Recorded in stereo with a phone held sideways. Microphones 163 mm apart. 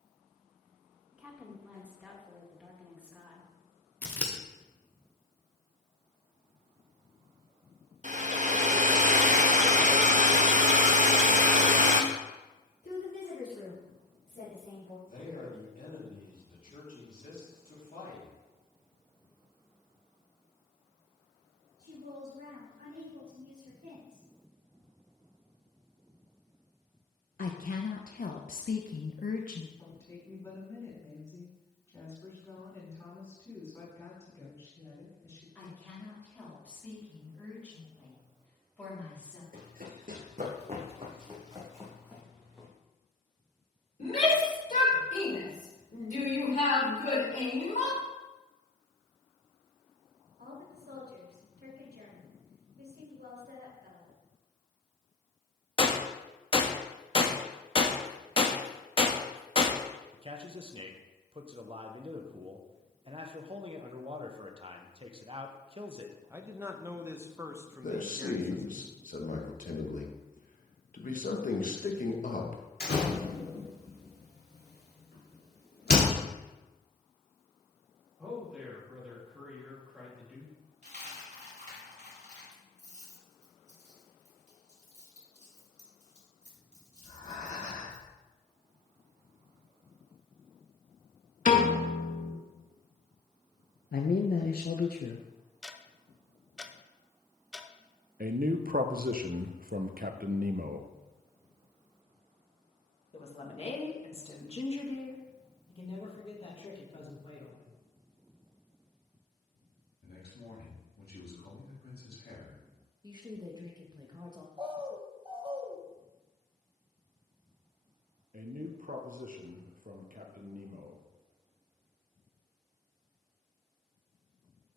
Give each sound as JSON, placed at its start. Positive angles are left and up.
{"t": 1.1, "sound": "a woman speaking", "side_deg": -10, "distance_m": 2.0}
{"t": 4.0, "sound": "scissors", "side_deg": 10, "distance_m": 1.0}
{"t": 8.0, "sound": "a hair dryer", "side_deg": -50, "distance_m": 0.7}
{"t": 12.8, "sound": "a woman speaking", "side_deg": 75, "distance_m": 3.0}
{"t": 15.1, "sound": "a man speaking", "side_deg": 55, "distance_m": 3.0}
{"t": 21.8, "sound": "a woman speaking", "side_deg": -70, "distance_m": 1.7}
{"t": 27.4, "sound": "a woman speaking", "side_deg": 60, "distance_m": 0.6}
{"t": 29.8, "sound": "a woman speaking", "side_deg": 20, "distance_m": 4.0}
{"t": 35.5, "sound": "a woman speaking", "side_deg": 10, "distance_m": 3.5}
{"t": 39.5, "sound": "running footsteps", "side_deg": -65, "distance_m": 3.0}
{"t": 44.0, "sound": "a shout", "side_deg": 50, "distance_m": 3.5}
{"t": 50.4, "sound": "a woman speaking", "side_deg": -75, "distance_m": 2.0}
{"t": 55.8, "sound": "a gunshot", "side_deg": 35, "distance_m": 0.8}
{"t": 60.1, "sound": "a man speaking", "side_deg": -35, "distance_m": 0.9}
{"t": 66.3, "sound": "a man speaking", "side_deg": -15, "distance_m": 0.8}
{"t": 67.8, "sound": "a man speaking", "side_deg": 55, "distance_m": 1.2}
{"t": 72.8, "sound": "a door slam", "side_deg": 80, "distance_m": 2.0}
{"t": 78.2, "sound": "a man speaking", "side_deg": -5, "distance_m": 3.0}
{"t": 80.8, "sound": "a dropped coin", "side_deg": -50, "distance_m": 3.5}
{"t": 87.0, "sound": "breathing", "side_deg": 50, "distance_m": 3.5}
{"t": 91.5, "sound": "a piano", "side_deg": 50, "distance_m": 0.9}
{"t": 93.9, "sound": "a man speaking", "side_deg": 70, "distance_m": 0.5}
{"t": 95.6, "sound": "ticking", "side_deg": 0, "distance_m": 0.5}
{"t": 98.2, "sound": "a man speaking", "side_deg": -65, "distance_m": 0.6}
{"t": 103.1, "sound": "a woman speaking", "side_deg": 40, "distance_m": 1.5}
{"t": 105.7, "sound": "a man speaking", "side_deg": 35, "distance_m": 1.9}
{"t": 110.0, "sound": "a man speaking", "side_deg": 80, "distance_m": 2.5}
{"t": 113.0, "sound": "a woman speaking", "side_deg": -25, "distance_m": 1.2}
{"t": 114.6, "sound": "a bird", "side_deg": -30, "distance_m": 1.7}
{"t": 118.3, "sound": "a man speaking", "side_deg": -55, "distance_m": 1.1}